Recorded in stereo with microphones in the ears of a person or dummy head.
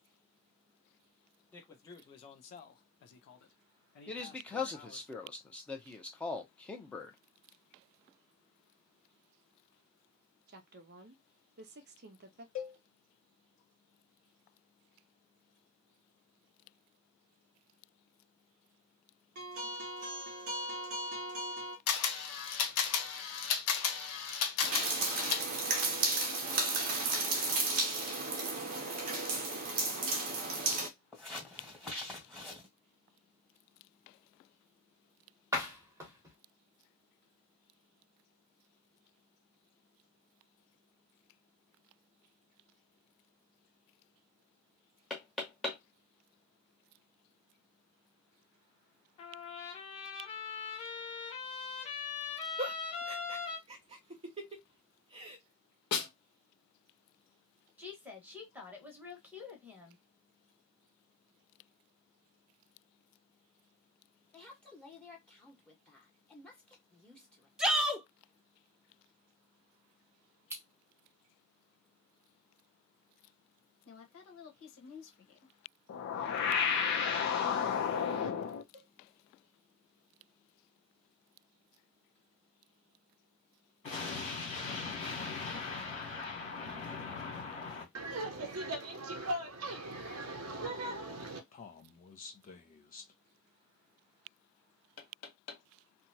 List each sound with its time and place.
1.5 s a man speaking: 15° left (ahead or behind), 1.0 m; by 5.1 s 40° left (ahead or behind), 1.3 m
4.1 s a man speaking: 10° left (ahead or behind), 0.6 m
10.5 s a woman speaking: 55° right (ahead or behind), 0.6 m
12.6 s a cowbell: 40° left (ahead or behind), 0.6 m
19.4 s a guitar: 40° right (ahead or behind), 0.7 m
21.9 s a camera shutter: 75° left (ahead or behind), 0.8 m
24.6 s dripping: 50° right (ahead or behind), 0.7 m
31.1 s scissors: centre (ahead or behind), 1.7 m
35.5 s a door slam: 20° right (ahead or behind), 1.0 m
45.1 s knocking: centre (ahead or behind), 1.1 m
49.2 s a trumpet: 30° left (ahead or behind), 0.5 m
52.6 s a giggle: 35° right (ahead or behind), 0.6 m
55.9 s a snare drum: 65° left (ahead or behind), 1.3 m
57.8 s a woman speaking: 15° right (ahead or behind), 1.1 m
64.3 s a woman speaking: 5° left (ahead or behind), 1.2 m
67.6 s a shout: 5° right (ahead or behind), 0.7 m
70.5 s scissors: 15° right (ahead or behind), 0.5 m
73.8 s a woman speaking: 70° left (ahead or behind), 1.2 m
75.9 s a whoosh: 55° left (ahead or behind), 0.7 m
78.7 s a cowbell: 25° right (ahead or behind), 1.3 m
83.8 s an explosion: 30° left (ahead or behind), 1.7 m
88.0 s laughter: 75° right (ahead or behind), 0.5 m
91.5 s a man speaking: 40° left (ahead or behind), 0.6 m
95.0 s knocking: 80° left, 1.3 m